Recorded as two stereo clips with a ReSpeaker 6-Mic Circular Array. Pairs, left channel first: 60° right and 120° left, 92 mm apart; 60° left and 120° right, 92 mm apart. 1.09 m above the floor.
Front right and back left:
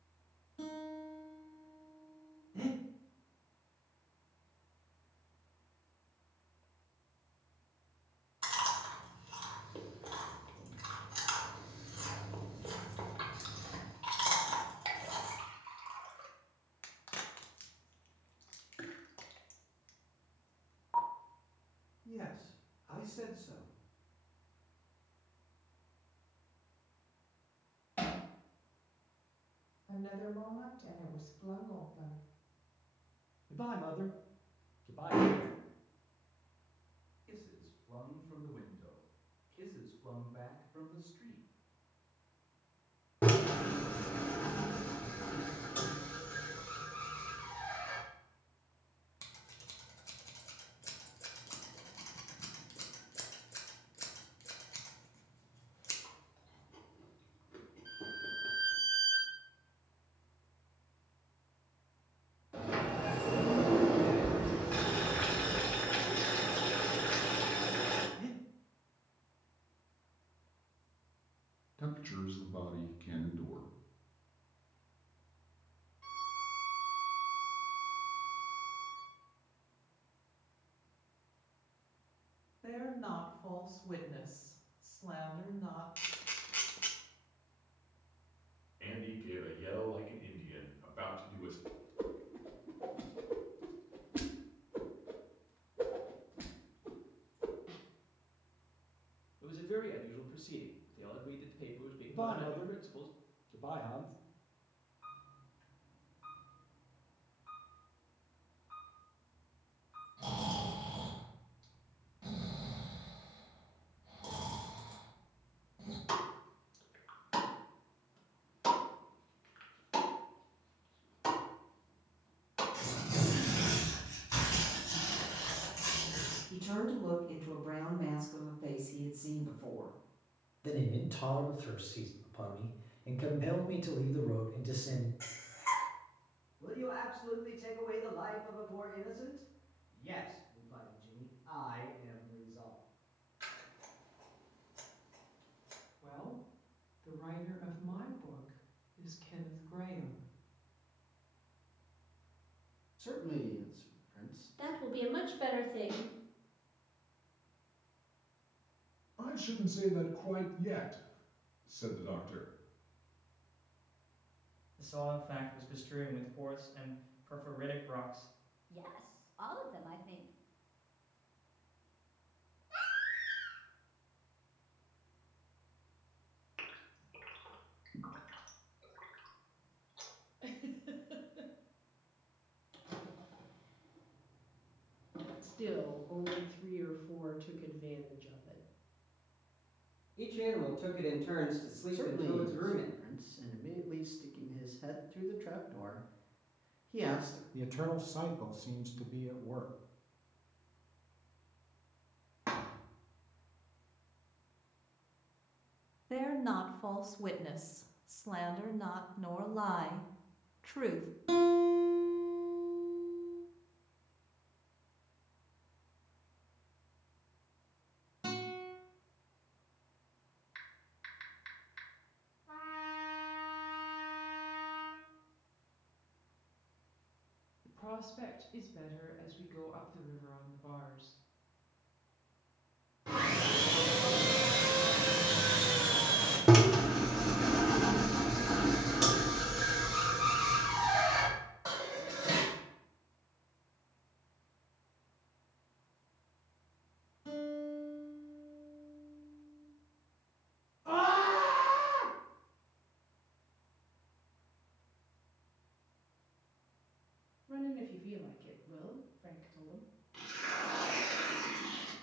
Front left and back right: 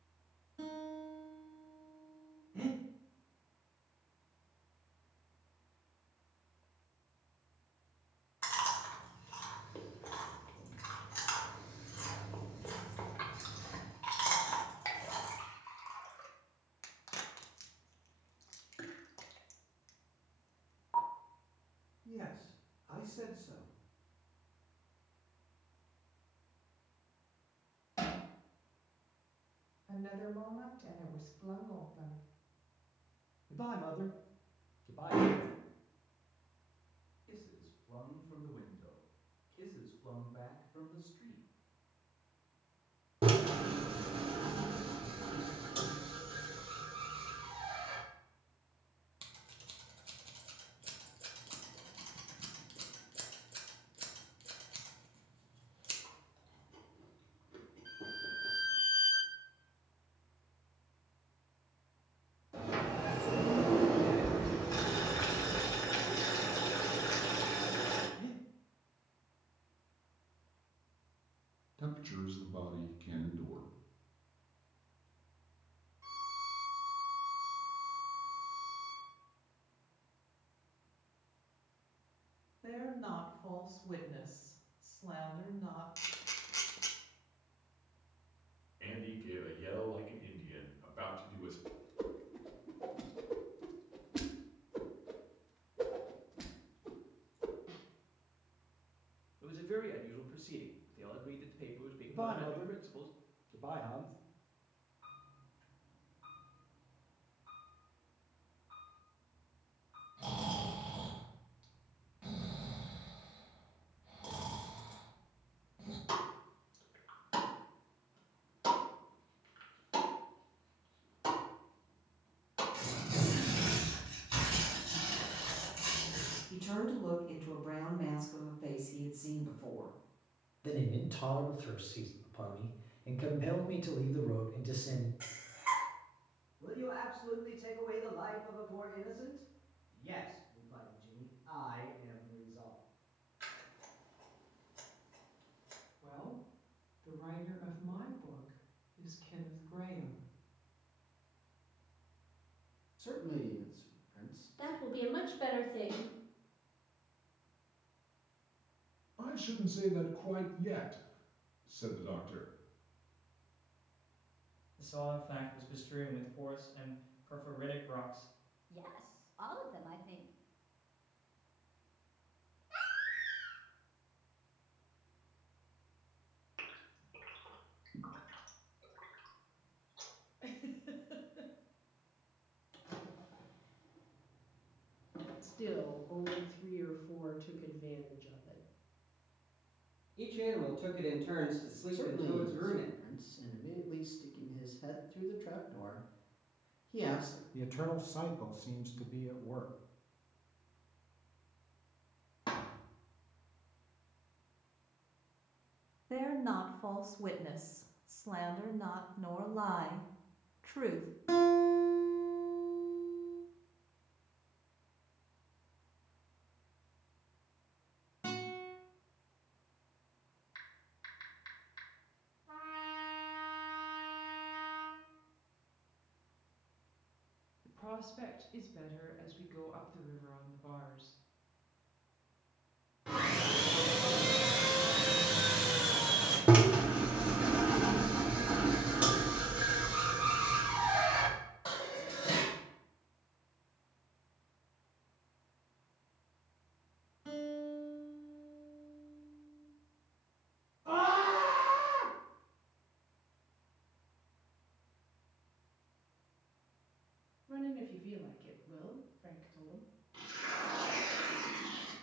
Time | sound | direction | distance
0.6 | a guitar | 75° right | 1.5 m
2.5 | breathing | 170° left | 1.7 m
8.4 | chewing | 125° left | 1.1 m
14.8 | a clink | 120° left | 0.8 m
16.8 | a crack | 5° left | 0.5 m
22.1 | a man speaking | 130° right | 1.3 m
28.0 | hammering | 10° left | 0.9 m
29.9 | a woman speaking | 55° right | 1.5 m
33.5 | a man speaking | 5° left | 0.5 m
35.1 | hammering | 125° right | 2.0 m
37.3 | a man speaking | 60° left | 1.5 m
43.2 | a drill | 135° right | 0.5 m
49.2 | scissors | 115° right | 0.6 m
56.0 | chewing | 130° right | 1.0 m
57.9 | a violin | 175° left | 2.5 m
62.5 | a sliding door | 170° right | 2.0 m
64.7 | boiling | 10° left | 0.9 m
68.2 | breathing | 35° left | 0.5 m
71.8 | a man speaking | 130° right | 0.9 m
76.0 | a violin | 125° right | 0.7 m
82.6 | a woman speaking | 130° right | 2 m
86.0 | a camera shutter | 10° left | 0.6 m
88.8 | a man speaking | 175° right | 2.5 m
91.7 | a whoosh | 165° left | 0.6 m
97.7 | a snare drum | 160° right | 1.7 m
99.4 | a man speaking | 55° right | 0.9 m
102.1 | a man speaking | 55° right | 0.9 m
105.0 | a camera shutter | 160° right | 2 m
110.2 | snoring | 165° left | 1.2 m
116.1 | a pop | 145° right | 1.5 m
122.7 | tearing paper | 115° right | 1.8 m
126.5 | a woman speaking | 155° left | 1.1 m
130.6 | a man speaking | 5° right | 1.0 m
135.2 | breathing | 65° right | 0.7 m
136.6 | a man speaking | 130° right | 2 m
143.4 | scissors | 175° left | 1.7 m
146.0 | a woman speaking | 140° right | 1.7 m
153.0 | a man speaking | 15° left | 1.2 m
154.6 | a woman speaking | 95° left | 1.0 m
155.9 | a snare drum | 145° right | 2 m
159.2 | a man speaking | 120° right | 1.7 m
164.8 | a man speaking | 45° left | 1.2 m
168.7 | a woman speaking | straight behind | 0.6 m
172.7 | a baby crying | 160° left | 1.8 m
176.6 | a gasp | 160° right | 1.1 m
180.4 | a giggle | 115° left | 0.7 m
182.7 | a drawer | 110° left | 1.2 m
185.4 | a woman speaking | 75° left | 0.7 m
190.2 | a man speaking | 120° right | 1.3 m
191.9 | a man speaking | 50° left | 0.8 m
197.5 | a man speaking | 105° left | 0.6 m
202.5 | a thud | 60° left | 0.7 m
206.1 | a woman speaking | 150° right | 0.5 m
211.3 | a guitar | 120° left | 0.5 m
218.2 | a guitar | 120° left | 1.3 m
220.6 | typing on a keyboard | 25° left | 1.0 m
222.5 | a trumpet | 110° right | 1.3 m
227.7 | a woman speaking | 15° right | 0.6 m
233.1 | sawing | 160° left | 1.5 m
236.5 | a drill | 160° right | 0.7 m
241.7 | dishes clattering | 70° left | 1.2 m
247.2 | a guitar | 40° right | 1.8 m
250.8 | a scream | 150° right | 1.7 m
257.5 | a woman speaking | 165° left | 1.9 m
260.1 | tearing paper | 145° right | 1.9 m